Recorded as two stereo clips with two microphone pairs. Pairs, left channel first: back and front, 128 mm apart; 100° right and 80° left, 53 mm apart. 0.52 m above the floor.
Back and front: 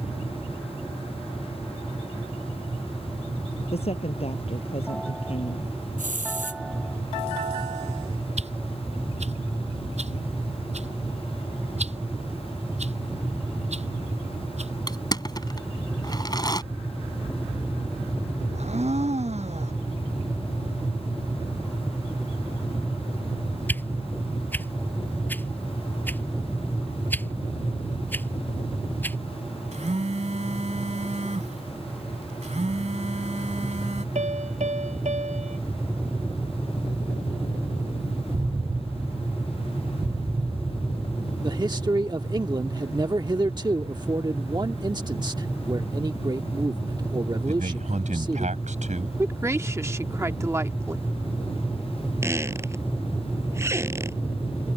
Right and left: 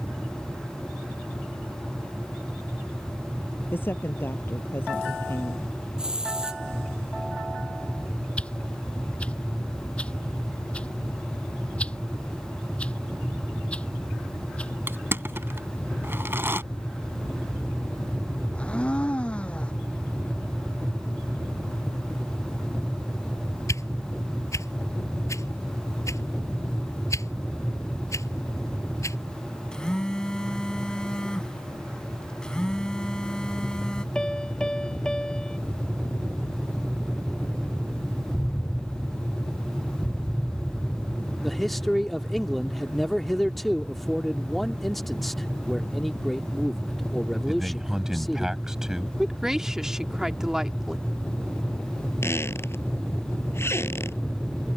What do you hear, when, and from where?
3.7 s a woman speaking: 145° right; by 5.8 s 140° right
6.0 s a hiss: 5° left
8.4 s a whoosh: 30° right
14.9 s crushing: 120° left
18.5 s a blender: 30° right
23.7 s a whoosh: 105° right
29.7 s a phone buzzing: 25° right
34.1 s a piano: 25° right
38.3 s an explosion: straight ahead
41.4 s a man speaking: 15° right
47.5 s a man speaking: straight ahead
49.2 s a woman speaking: 15° left
52.2 s a squeak: 70° right